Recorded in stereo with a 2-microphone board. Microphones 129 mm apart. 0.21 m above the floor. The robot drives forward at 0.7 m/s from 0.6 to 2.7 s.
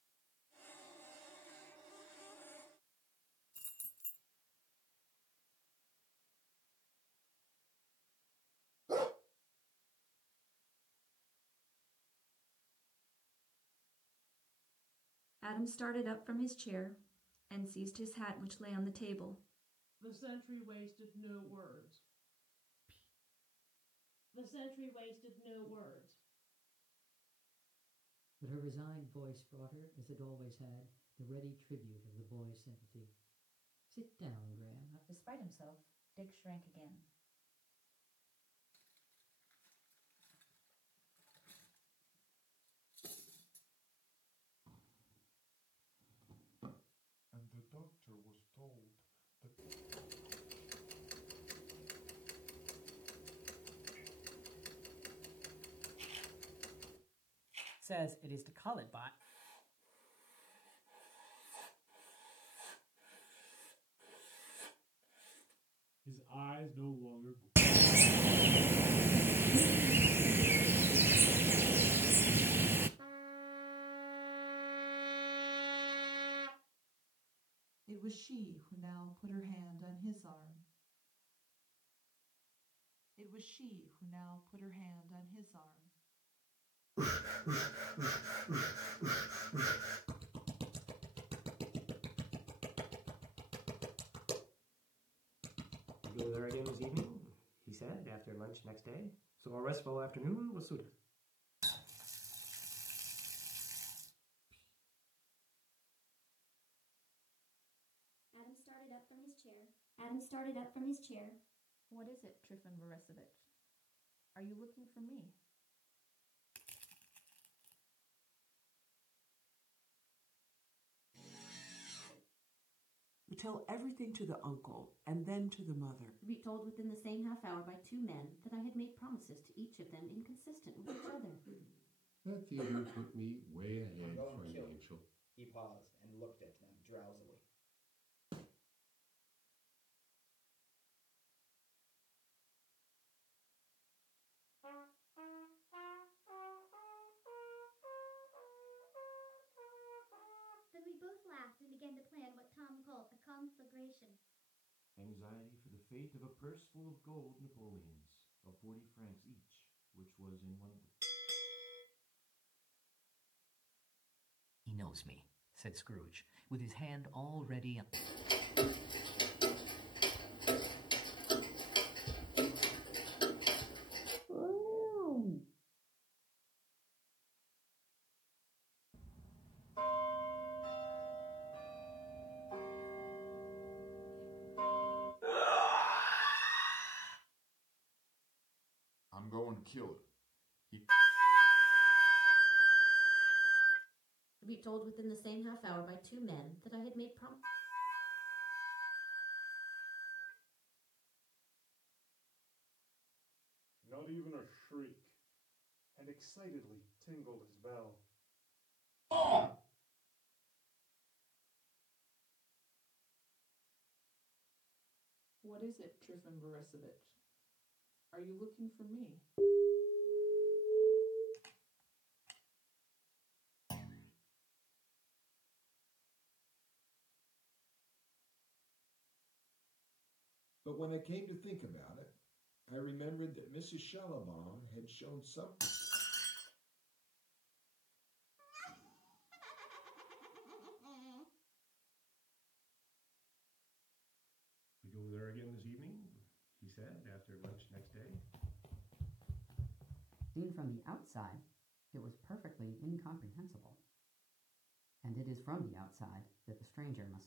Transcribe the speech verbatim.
Adam started up from his chair and seized his hat which lay on the table. The sentry wasted no words. The sentry wasted no words. But her resigned voice brought her, as it always had, the ready tribute of the boy's sympathy. Sit down, Graham. Despite himself, Dick shrank again. And the doctor was told that... Says it is to call it by... His eyes no longer... It was she who now put her hand on his arm. It was she who now put her hand on his arm. "I'll go there again this evening," he said after lunch next day, "so a restful afternoon will suit us." Adam started up from his chair. Adam started up from his chair. "What is it, Trifon Borisovich? Are you looking for me?" We tell everything to the uncle, and then to the mother. To be told within the same half hour by two men that I had made promises to each of them inconsistent with each other. That theater put me way ahead financial. He paused and looked at them drowsily. Then we both laughed and began to plan what Tom called a conflagration. Anxiety for the fate of a purse full of gold Napoleons, of forty francs each, which was in one of the... "He knows me," said Scrooge, with his hand already on... "I'm going to kill it." He... To be told within the same half hour by two men that I had made prom... Not even a shriek, and excitedly tingled his bell. Oh! "What is it, Trifon Borisovich? Are you looking for me?" But when I came to think about it, I remembered that Missus Schalabon had shown some... "We go there again this evening," he said after lunch next day. Seen from the outside, it was perfectly incomprehensible. And it is from the outside that the stranger must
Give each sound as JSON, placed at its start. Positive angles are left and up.
{"t": 3.5, "sound": "keys jangling", "side_deg": 15, "distance_m": 1.3}
{"t": 8.9, "sound": "a dog barking", "side_deg": -30, "distance_m": 3.5}
{"t": 15.4, "sound": "a woman speaking", "side_deg": 5, "distance_m": 2.0}
{"t": 20.0, "sound": "a woman speaking", "side_deg": -30, "distance_m": 2.0}
{"t": 22.9, "sound": "whispering", "side_deg": -10, "distance_m": 2.0}
{"t": 24.3, "sound": "a woman speaking", "side_deg": 55, "distance_m": 2.5}
{"t": 28.4, "sound": "a man speaking", "side_deg": -35, "distance_m": 1.8}
{"t": 35.1, "sound": "a woman speaking", "side_deg": -10, "distance_m": 8.5}
{"t": 38.7, "sound": "cutlery clinking", "side_deg": 15, "distance_m": 2.5}
{"t": 44.7, "sound": "a drawer", "side_deg": -40, "distance_m": 1.2}
{"t": 47.3, "sound": "a man speaking", "side_deg": 5, "distance_m": 6.0}
{"t": 49.6, "sound": "ticking", "side_deg": 10, "distance_m": 2.5}
{"t": 56.0, "sound": "a camera shutter", "side_deg": -55, "distance_m": 4.5}
{"t": 57.8, "sound": "a man speaking", "side_deg": -20, "distance_m": 1.0}
{"t": 59.2, "sound": "writing", "side_deg": -15, "distance_m": 7.5}
{"t": 66.0, "sound": "a man speaking", "side_deg": -15, "distance_m": 5.5}
{"t": 67.6, "sound": "a bird", "side_deg": -15, "distance_m": 0.7}
{"t": 73.0, "sound": "a trumpet", "side_deg": -35, "distance_m": 1.4}
{"t": 77.9, "sound": "a woman speaking", "side_deg": -30, "distance_m": 2.5}
{"t": 83.2, "sound": "a woman speaking", "side_deg": -10, "distance_m": 1.8}
{"t": 87.0, "sound": "breathing", "side_deg": -25, "distance_m": 6.0}
{"t": 90.1, "sound": "a clap", "side_deg": -45, "distance_m": 6.5}
{"t": 96.1, "sound": "a man speaking", "side_deg": -20, "distance_m": 1.9}
{"t": 101.6, "sound": "a running tap", "side_deg": -25, "distance_m": 0.7}
{"t": 104.5, "sound": "whispering", "side_deg": -40, "distance_m": 2.5}
{"t": 108.3, "sound": "a woman speaking", "side_deg": 45, "distance_m": 3.5}
{"t": 110.0, "sound": "a woman speaking", "side_deg": 55, "distance_m": 2.0}
{"t": 111.9, "sound": "a woman speaking", "side_deg": 15, "distance_m": 1.0}
{"t": 116.5, "sound": "crushing", "side_deg": 10, "distance_m": 1.5}
{"t": 121.1, "sound": "a zipper", "side_deg": -5, "distance_m": 3.5}
{"t": 123.3, "sound": "a woman speaking", "side_deg": -20, "distance_m": 1.5}
{"t": 126.2, "sound": "a woman speaking", "side_deg": 15, "distance_m": 1.8}
{"t": 130.9, "sound": "a cough", "side_deg": -5, "distance_m": 6.0}
{"t": 132.2, "sound": "a man speaking", "side_deg": -45, "distance_m": 2.5}
{"t": 134.0, "sound": "a man speaking", "side_deg": 70, "distance_m": 4.0}
{"t": 138.3, "sound": "a snare drum", "side_deg": -40, "distance_m": 1.8}
{"t": 144.6, "sound": "a trumpet", "side_deg": 45, "distance_m": 3.0}
{"t": 150.7, "sound": "a woman speaking", "side_deg": -10, "distance_m": 4.0}
{"t": 155.0, "sound": "a man speaking", "side_deg": 15, "distance_m": 1.7}
{"t": 161.0, "sound": "a bell", "side_deg": -20, "distance_m": 7.5}
{"t": 164.7, "sound": "a man speaking", "side_deg": -5, "distance_m": 1.0}
{"t": 167.9, "sound": "ticking", "side_deg": 40, "distance_m": 1.1}
{"t": 174.3, "sound": "a cat meowing", "side_deg": -15, "distance_m": 1.6}
{"t": 178.9, "sound": "a bell", "side_deg": 40, "distance_m": 3.0}
{"t": 185.2, "sound": "a shout", "side_deg": 20, "distance_m": 1.2}
{"t": 189.1, "sound": "a man speaking", "side_deg": 35, "distance_m": 1.6}
{"t": 190.9, "sound": "a flute", "side_deg": 5, "distance_m": 0.7}
{"t": 194.4, "sound": "a woman speaking", "side_deg": 35, "distance_m": 3.0}
{"t": 197.4, "sound": "a flute", "side_deg": 20, "distance_m": 2.0}
{"t": 203.8, "sound": "a man speaking", "side_deg": -40, "distance_m": 7.5}
{"t": 209.1, "sound": "a shout", "side_deg": -40, "distance_m": 4.5}
{"t": 215.4, "sound": "a woman speaking", "side_deg": 0, "distance_m": 6.0}
{"t": 219.4, "sound": "an alarm", "side_deg": 5, "distance_m": 2.0}
{"t": 221.3, "sound": "a camera shutter", "side_deg": -20, "distance_m": 1.4}
{"t": 223.7, "sound": "a clunk", "side_deg": 35, "distance_m": 1.1}
{"t": 230.7, "sound": "a man speaking", "side_deg": 50, "distance_m": 3.5}
{"t": 235.6, "sound": "dishes clattering", "side_deg": 25, "distance_m": 1.6}
{"t": 238.4, "sound": "laughter", "side_deg": 0, "distance_m": 3.0}
{"t": 244.8, "sound": "a man speaking", "side_deg": 10, "distance_m": 3.5}
{"t": 247.4, "sound": "running footsteps", "side_deg": 75, "distance_m": 2.0}
{"t": 250.3, "sound": "a man speaking", "side_deg": -25, "distance_m": 1.4}